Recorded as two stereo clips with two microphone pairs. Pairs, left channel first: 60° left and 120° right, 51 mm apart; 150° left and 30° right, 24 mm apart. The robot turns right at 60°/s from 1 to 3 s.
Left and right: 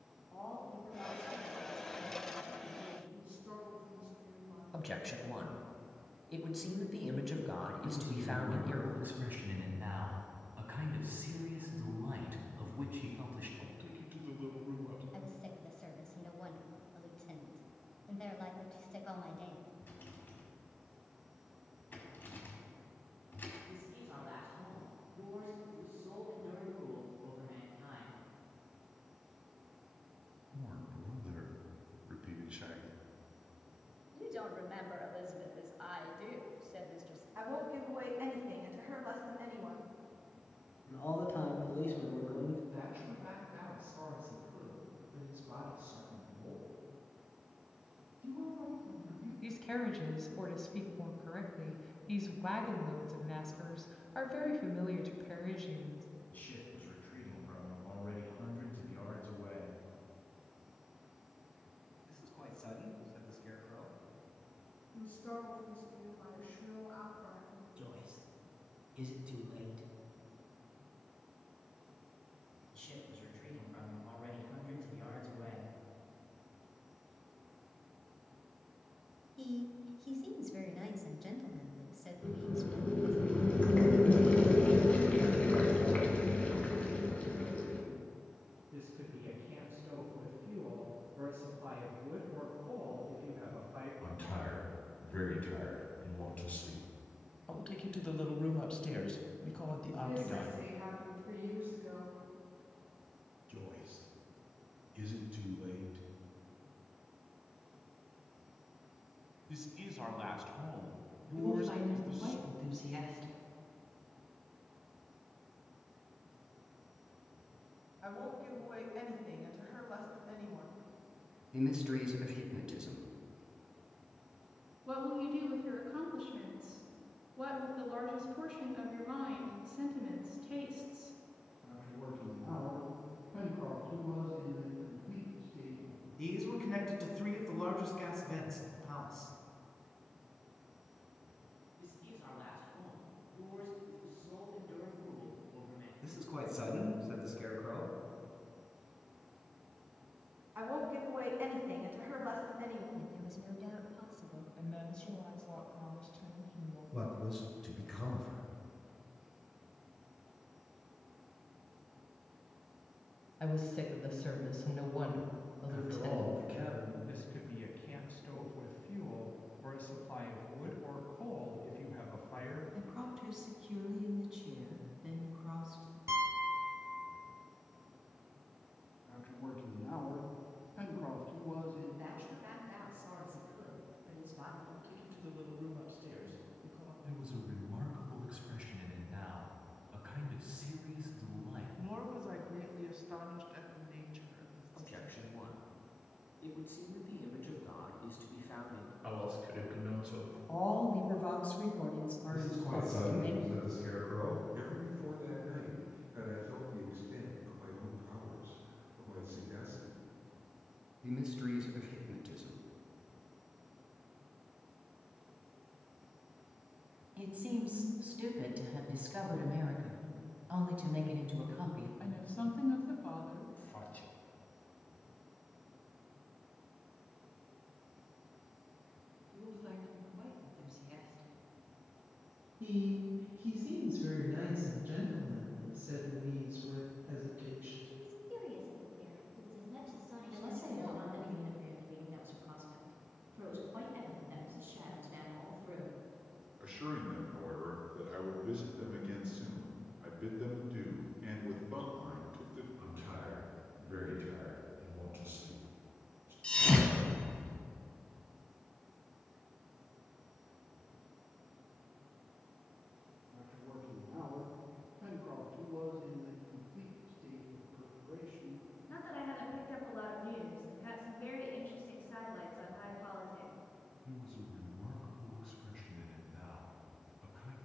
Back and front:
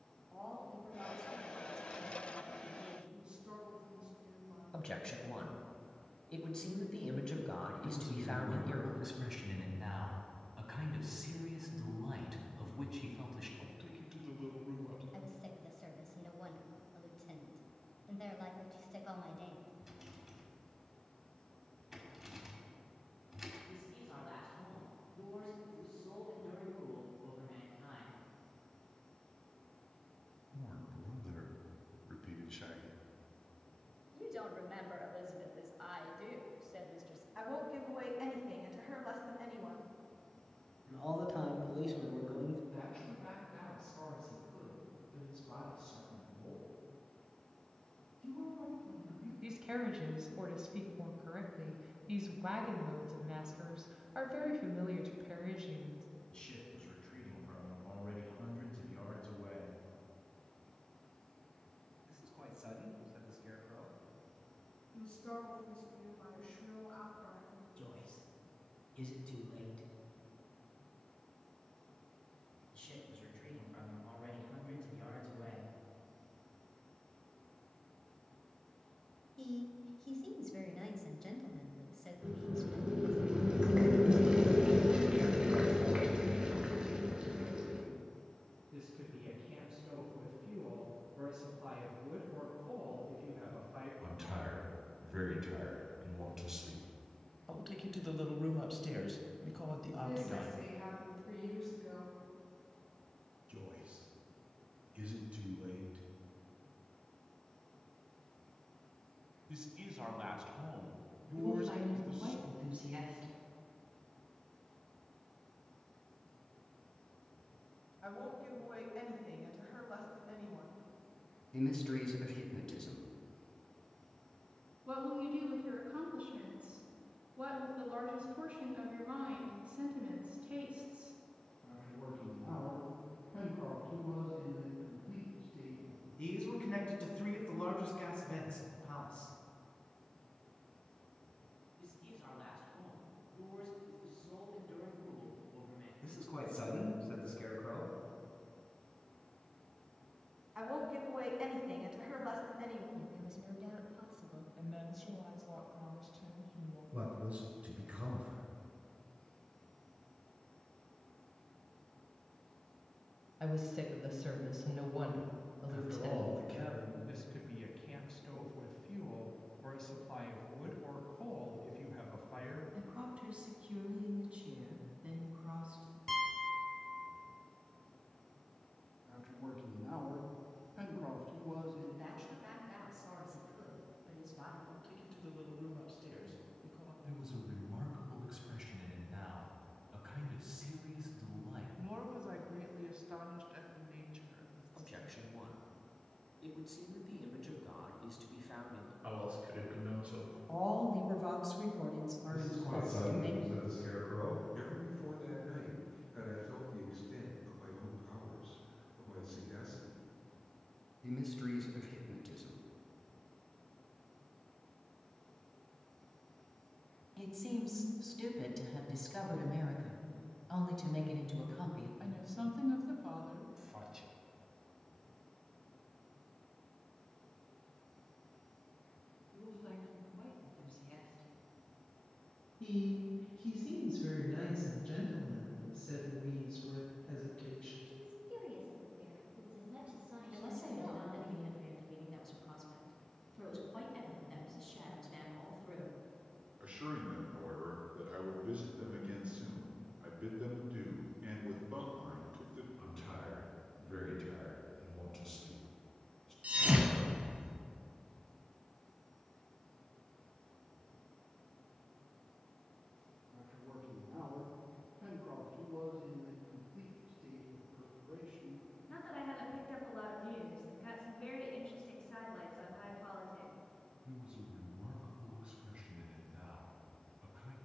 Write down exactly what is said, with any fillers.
All organized complaints can be filed against the historical priesthood by the Objection Church. one. It would seem that the image of God is to be found in your. expression in it now, a kind of serious delight of which he felt ashamed. I'll take you to the little room out. I'm sick of the service and no wonder, a lieutenant. And they're likely to stick all my days. This is our last home, yours with sole enduring rule over mankind. Your brother, repeated Shaggy. You don't remember Elizabeth as I do, said Mister S- I won't give away anything, and to her less than anyone. And all the time, policemen were going. Thatcher backed out as far as he could, but his body certainly rolled. You were right, Henry. These carriages, or to speak more correctly, these wagon loads of maskers, are very familiar to Parisians. The ship was retreating from them, already hundreds of yards away. This is quite sudden, said the Scarecrow. He was startled from his view by a shrill outcry. Joyce, is it too late? The ship was retreating from them, already hundreds of yards away. He, he seems very nice and gentlemanly, said Louise. This could be a camp stove with fuel, or a supply of wood or coal if you have a fire. I'm tired, very tired, and want to sleep. I will take you to the little room upstairs. We call it the Octagon. This, I say, happened three years ago. Joyce, is it too late? This is our last home. You will find it quite enthusiastic. I won't give away anything, and to her less than anyone. The mysteries of hypnotism. What will you do with your accomplishments? What with the largest portion of your mind, sentiments, tastes? After working an hour, Pencroft, who was in a complete state. These were connected to three of the largest gas vents of the palace. This is our last home, yours with sole enduring rule over man. This is quite sudden, said the Scarecrow. I won't give away anything, and to her less than anyone. Yet there was no doubt possible. And then Sir Lancelot promised him he won't. What was to become of her? I was sick of the service, and no wonder. A After lieutenant. all, the cabin. This could be a camp stove with fuel, or a supply of wood or coal if you have a fire. I propped her securely in the chair, then crossed. After working an hour, Pencroft, who was in. Thatcher backed out as far as he could, but his body. I'll take you to the little room upstairs. We call it. There was a remarkable expression in it now, a kind of serious delight. Nor was I greatly astonished at the nature of his. Objection one. It would seem that the image of God is to be found in. How else could it be known so? All LibriVox recordings are in public domain. Said the Scarecrow. Never before that night had I felt the extent of my own powers, of my sagacity. The mysteries of hypnotism. It seems stupid to have discovered America, only to make it into a copy. I know something of the father. Facile. You will find him quite enthusiastic. He, he seems very nice and gentlemanly, said Louise with hesitation. He's furiously fair. He was as much astonished. I must say I did not know he had been thinking that was a prospect, for it was quite evident that Missus Shadd was mad all through. Assuring them, however, that I would visit them again soon, I bid them adieu, and with Buntline took the. I'm tired, very tired, and want to sleep. After working an hour, Pencroft, who was in a complete state of perspiration. Not that I haven't picked up a lot of news. Got some very interesting sidelights on high politics. There was a remarkable expression in it now, a kind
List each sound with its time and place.
0.3 s a woman speaking: 70° left, 1.7 m; by 3.2 s 170° right, 1.7 m
3.1 s a man speaking: 65° right, 2 m
4.7 s a man speaking: 150° left, 1.1 m
7.8 s a man speaking: 110° right, 1.6 m
13.6 s a man speaking: 95° right, 1.7 m
15.1 s a woman speaking: 100° left, 1.0 m
19.8 s a rattle: 45° left, 1.5 m
23.7 s a man speaking: 175° right, 2.5 m
30.5 s a man speaking: 165° right, 1.0 m
34.1 s a woman speaking: 70° right, 0.9 m
37.4 s a woman speaking: 105° right, 1.5 m
40.9 s a man speaking: 50° left, 1.5 m
42.7 s a woman speaking: 170° right, 2.5 m
49.4 s a woman speaking: 10° right, 1.0 m
56.3 s a man speaking: 105° left, 2.0 m
62.1 s a man speaking: straight ahead, 1.3 m
64.9 s a man speaking: 115° left, 3 m
67.8 s a man speaking: 175° left, 1.9 m
72.7 s a man speaking: 130° left, 2.5 m
79.4 s a woman speaking: 140° left, 0.9 m
82.2 s boiling: 5° left, 1.6 m
88.7 s a woman speaking: 85° right, 2 m
94.0 s a man speaking: 35° left, 1.6 m
97.5 s a man speaking: 70° left, 1.0 m
100.0 s a woman speaking: 135° right, 1.9 m
103.5 s a man speaking: 60° right, 2.5 m
109.5 s a man speaking: 45° right, 1.1 m
111.4 s a woman speaking: 40° right, 2.5 m
118.0 s a woman speaking: 145° left, 1.5 m
121.5 s a man speaking: 175° left, 1.4 m
124.9 s a woman speaking: 50° right, 2.5 m
131.6 s a man speaking: 125° left, 1.9 m
136.2 s a man speaking: 140° left, 2 m
141.8 s a man speaking: 115° left, 3.5 m
146.0 s a man speaking: 160° left, 2 m
150.6 s a woman speaking: 85° right, 1.7 m
153.0 s a woman speaking: 35° right, 1.0 m
154.6 s a woman speaking: 70° left, 1.4 m
156.9 s a man speaking: 35° right, 2.5 m
163.4 s a woman speaking: 20° left, 1.0 m
165.7 s a man speaking: 130° right, 1.5 m
167.1 s a woman speaking: 90° left, 1.3 m
172.7 s a woman speaking: 45° right, 1.9 m
176.1 s a piano: 135° right, 0.9 m
179.1 s a man speaking: 50° left, 1.4 m
182.0 s a woman speaking: 120° right, 1.5 m
184.7 s a man speaking: 155° right, 3 m
187.0 s a man speaking: 75° right, 1.7 m
191.8 s a woman speaking: 55° right, 1.2 m
194.8 s a man speaking: 65° left, 1.5 m
199.0 s a man speaking: 55° right, 3.5 m
200.5 s a woman speaking: 65° left, 1.5 m
202.3 s a man speaking: 135° left, 2.0 m
204.5 s a man speaking: 150° right, 3.5 m
211.0 s a man speaking: 150° right, 1.0 m
217.2 s a woman speaking: 140° right, 1.3 m
222.0 s a woman speaking: 45° left, 1.3 m
223.6 s a man speaking: 25° left, 1.3 m
229.3 s a woman speaking: 165° left, 2.5 m
232.6 s a woman speaking: 175° right, 3 m
237.8 s a woman speaking: 65° right, 3 m
240.3 s a woman speaking: 145° right, 2 m
246.6 s a man speaking: 55° right, 3 m
252.8 s a man speaking: 140° right, 2.5 m
256.4 s a thud: 10° right, 1.7 m
263.3 s a man speaking: 65° right, 3 m
268.9 s a woman speaking: 110° left, 2.5 m
274.0 s a man speaking: 30° right, 2.5 m